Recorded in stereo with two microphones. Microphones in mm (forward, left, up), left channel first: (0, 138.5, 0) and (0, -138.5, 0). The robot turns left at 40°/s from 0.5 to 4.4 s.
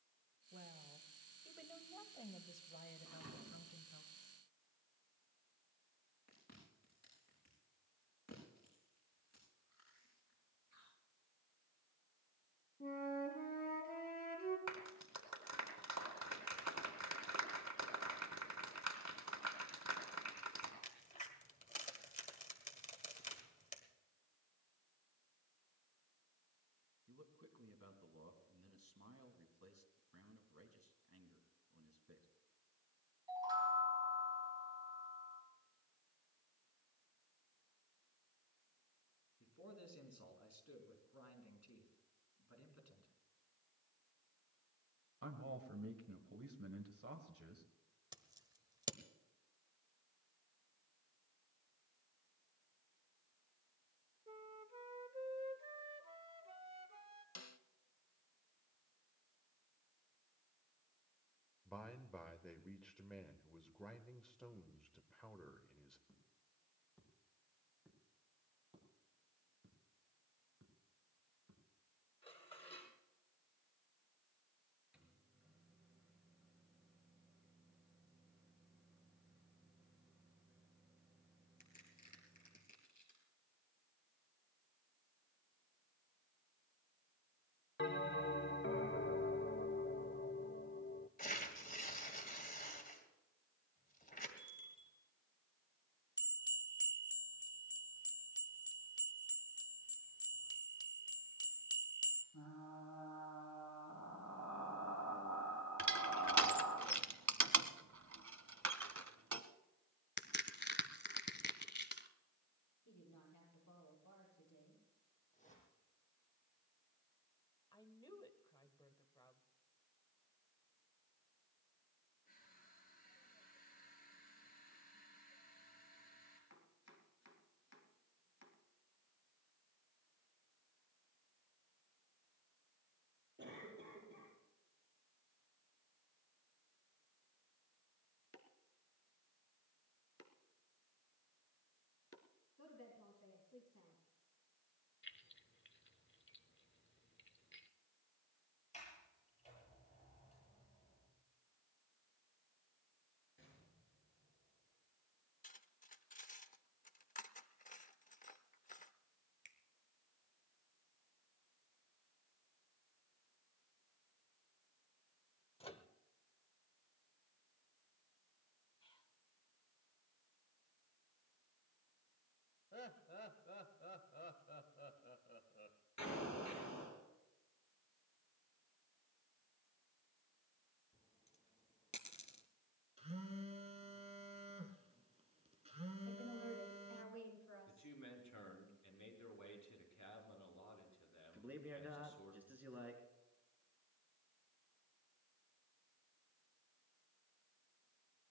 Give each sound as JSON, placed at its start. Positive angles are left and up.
{"t": 0.5, "sound": "a woman speaking", "azimuth_deg": -130, "distance_m": 1.9}
{"t": 3.0, "sound": "a thud", "side_deg": -60, "distance_m": 5.5}
{"t": 6.3, "sound": "chewing", "side_deg": 65, "distance_m": 9.0}
{"t": 12.8, "sound": "a flute", "side_deg": 30, "distance_m": 3.5}
{"t": 14.7, "sound": "a clap", "side_deg": -75, "distance_m": 3.5}
{"t": 20.8, "sound": "a crack", "side_deg": 25, "distance_m": 2.0}
{"t": 27.1, "sound": "a man speaking", "side_deg": -55, "distance_m": 2.5}
{"t": 33.3, "sound": "a chime", "side_deg": -15, "distance_m": 3.5}
{"t": 39.4, "sound": "a man speaking", "side_deg": 60, "distance_m": 4.5}
{"t": 45.2, "sound": "a man speaking", "side_deg": -50, "distance_m": 1.6}
{"t": 48.1, "sound": "scissors", "side_deg": -15, "distance_m": 1.1}
{"t": 54.3, "sound": "a flute", "side_deg": -20, "distance_m": 1.0}
{"t": 57.4, "sound": "a snare drum", "side_deg": 60, "distance_m": 0.7}
{"t": 61.6, "sound": "a man speaking", "side_deg": 5, "distance_m": 1.0}
{"t": 66.1, "sound": "footsteps", "side_deg": 15, "distance_m": 6.5}
{"t": 72.2, "sound": "dishes clattering", "side_deg": 20, "distance_m": 3.0}
{"t": 74.9, "sound": "a microwave", "side_deg": -5, "distance_m": 4.5}
{"t": 81.6, "sound": "a crack", "side_deg": 80, "distance_m": 4.0}
{"t": 87.8, "sound": "a bell", "side_deg": 40, "distance_m": 0.6}
{"t": 91.2, "sound": "tearing paper", "side_deg": 30, "distance_m": 2.5}
{"t": 94.4, "sound": "a bicycle bell", "side_deg": 40, "distance_m": 7.5}
{"t": 96.2, "sound": "a bell", "side_deg": 15, "distance_m": 0.8}
{"t": 102.3, "sound": "frying", "side_deg": 85, "distance_m": 7.5}
{"t": 105.8, "sound": "crushing", "side_deg": -70, "distance_m": 1.1}
{"t": 110.2, "sound": "a crack", "side_deg": 35, "distance_m": 1.0}
{"t": 112.8, "sound": "a woman speaking", "side_deg": 75, "distance_m": 9.5}
{"t": 115.3, "sound": "a whoosh", "side_deg": 25, "distance_m": 5.5}
{"t": 117.7, "sound": "a woman speaking", "side_deg": 15, "distance_m": 1.6}
{"t": 122.3, "sound": "crushing", "side_deg": 30, "distance_m": 5.5}
{"t": 126.5, "sound": "chopping", "side_deg": 65, "distance_m": 2.5}
{"t": 133.4, "sound": "a cough", "side_deg": -35, "distance_m": 10.0}
{"t": 138.3, "sound": "chopping", "side_deg": 50, "distance_m": 1.8}
{"t": 142.6, "sound": "a woman speaking", "side_deg": 60, "distance_m": 3.5}
{"t": 145.0, "sound": "keys jangling", "side_deg": 40, "distance_m": 0.9}
{"t": 148.7, "sound": "a sliding door", "side_deg": 25, "distance_m": 8.5}
{"t": 153.4, "sound": "an explosion", "side_deg": 40, "distance_m": 8.0}
{"t": 155.4, "sound": "cutlery clinking", "side_deg": 25, "distance_m": 0.6}
{"t": 159.4, "sound": "a finger snap", "side_deg": -40, "distance_m": 1.2}
{"t": 165.6, "sound": "a microwave", "side_deg": 20, "distance_m": 0.8}
{"t": 168.8, "sound": "whispering", "side_deg": 15, "distance_m": 1.1}
{"t": 172.7, "sound": "laughter", "side_deg": 35, "distance_m": 1.9}
{"t": 176.0, "sound": "an explosion", "side_deg": 70, "distance_m": 6.5}
{"t": 180.9, "sound": "a dropped coin", "side_deg": 25, "distance_m": 1.2}
{"t": 183.0, "sound": "a phone buzzing", "side_deg": -20, "distance_m": 1.9}
{"t": 186.0, "sound": "a woman speaking", "side_deg": 70, "distance_m": 6.5}
{"t": 187.7, "sound": "a man speaking", "side_deg": 80, "distance_m": 6.5}
{"t": 191.3, "sound": "a man speaking", "side_deg": -5, "distance_m": 4.0}